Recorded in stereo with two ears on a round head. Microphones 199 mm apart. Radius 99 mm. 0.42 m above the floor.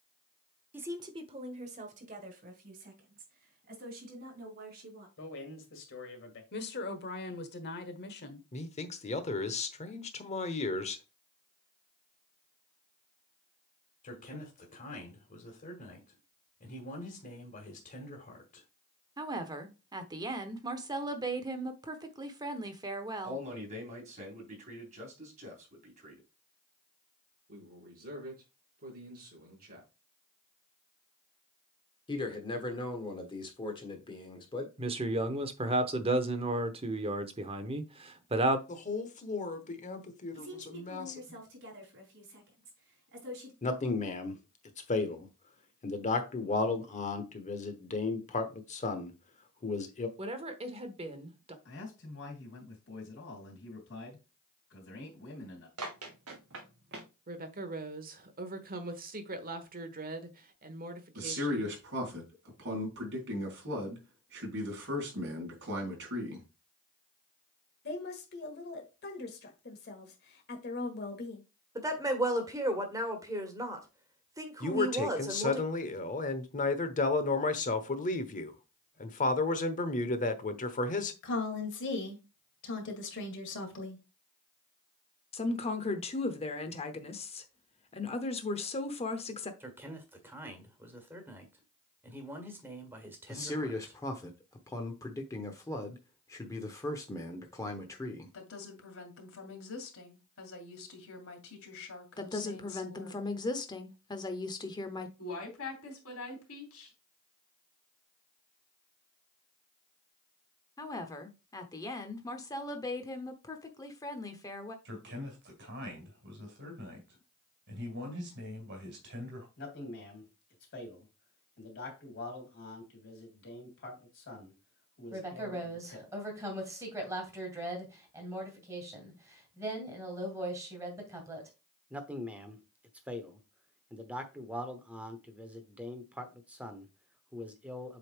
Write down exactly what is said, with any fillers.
She seemed to be pulling herself together for a few seconds, as though she did not know where she was. So ends the story of Rebecca. Mister O'Brien was denied admission. Methinks the other is strange to my ears. Sir Kenneth the Kind was the third knight, and he won his name by his tender heart. However, at the end, Marcella bade him a perfectly friendly farewell. All money they might send would be treated just as Jeff's would be treated. We will reserve it for the ensuing chapter. Peter had never known one of these fortunate beings, but Mister Young was perhaps a dozen or two yards behind me, but out the whole floor of the amphitheater was a massive... herself together for a few seconds, as though she... Nothing, ma'am. It's fatal. And the doctor waddled on to visit Dame Partlet's son, who was ill. Whatever it had been... I asked him why he went with boys at all, and he replied, because there ain't women enough. Rebecca rose, overcome with secret laughter, dread, and mortification. The serious prophet, upon predicting a flood, should be the first man to climb a tree. They must be a little thunderstruck themselves at their own well-being. But that may well appear what now appears not. Think who you were he taken was suddenly ill, and neither Della nor myself would leave you. And father was in Bermuda that winter for his... Call and see, taunted the stranger softly. Some conquered two of their antagonists, and others were so far successful. Sir Kenneth the Kind was the third knight, and he won his name by his tender... A serious prophet, upon predicting a flood, should be the first man to climb a tree. That doesn't prevent them from existing, as I used to hear my teacher Shark... That doesn't prevent them from existing, as I used to hear my... Do I practice what I preach? However, at the end, Marcella bade him a perfectly friendly farewell. Sir Kenneth the Kind was the third knight, and he won his name by his tender... Nothing, ma'am. It's fatal. And the doctor waddled on to visit Dame Partlet's son, who was... Rebecca rose, overcome with secret laughter, dread, and mortification. Then, in a low voice, she read the couplet. Nothing, ma'am. It's fatal. And the doctor waddled on to visit Dame Partlet's son, who was ill of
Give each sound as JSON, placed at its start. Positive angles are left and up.
{"t": 0.7, "sound": "a woman speaking", "side_deg": -10, "distance_m": 0.8}
{"t": 5.2, "sound": "a man speaking", "side_deg": 60, "distance_m": 2.0}
{"t": 6.5, "sound": "a woman speaking", "side_deg": 50, "distance_m": 1.3}
{"t": 8.5, "sound": "a man speaking", "side_deg": 30, "distance_m": 1.0}
{"t": 14.0, "sound": "a man speaking", "side_deg": 35, "distance_m": 1.8}
{"t": 19.2, "sound": "a woman speaking", "side_deg": -20, "distance_m": 0.9}
{"t": 23.2, "sound": "a man speaking", "side_deg": -35, "distance_m": 3.0}
{"t": 27.5, "sound": "a man speaking", "side_deg": -40, "distance_m": 4.0}
{"t": 32.1, "sound": "a man speaking", "side_deg": 20, "distance_m": 1.4}
{"t": 34.8, "sound": "a man speaking", "side_deg": -25, "distance_m": 0.8}
{"t": 38.7, "sound": "a woman speaking", "side_deg": 35, "distance_m": 1.1}
{"t": 40.3, "sound": "a woman speaking", "side_deg": -55, "distance_m": 4.0}
{"t": 43.6, "sound": "a man speaking", "side_deg": 30, "distance_m": 1.1}
{"t": 50.2, "sound": "a woman speaking", "side_deg": -25, "distance_m": 1.1}
{"t": 51.6, "sound": "a man speaking", "side_deg": 60, "distance_m": 3.0}
{"t": 55.8, "sound": "running footsteps", "side_deg": -75, "distance_m": 3.0}
{"t": 57.3, "sound": "a woman speaking", "side_deg": -40, "distance_m": 1.1}
{"t": 61.1, "sound": "a man speaking", "side_deg": -55, "distance_m": 3.5}
{"t": 67.8, "sound": "a woman speaking", "side_deg": 45, "distance_m": 1.6}
{"t": 71.8, "sound": "a woman speaking", "side_deg": -15, "distance_m": 1.5}
{"t": 74.6, "sound": "a man speaking", "side_deg": 35, "distance_m": 1.0}
{"t": 81.2, "sound": "a woman speaking", "side_deg": 55, "distance_m": 2.0}
{"t": 85.3, "sound": "a woman speaking", "side_deg": 25, "distance_m": 0.9}
{"t": 89.6, "sound": "a man speaking", "side_deg": -10, "distance_m": 1.7}
{"t": 93.3, "sound": "a man speaking", "side_deg": 15, "distance_m": 0.8}
{"t": 98.3, "sound": "a woman speaking", "side_deg": 65, "distance_m": 2.0}
{"t": 102.2, "sound": "a woman speaking", "side_deg": 20, "distance_m": 0.8}
{"t": 105.2, "sound": "a woman speaking", "side_deg": 70, "distance_m": 3.0}
{"t": 110.8, "sound": "a woman speaking", "side_deg": 15, "distance_m": 0.9}
{"t": 114.8, "sound": "a man speaking", "side_deg": -55, "distance_m": 2.5}
{"t": 119.6, "sound": "a man speaking", "side_deg": 55, "distance_m": 3.0}
{"t": 125.1, "sound": "a woman speaking", "side_deg": -15, "distance_m": 2.5}
{"t": 131.9, "sound": "a man speaking", "side_deg": -5, "distance_m": 1.0}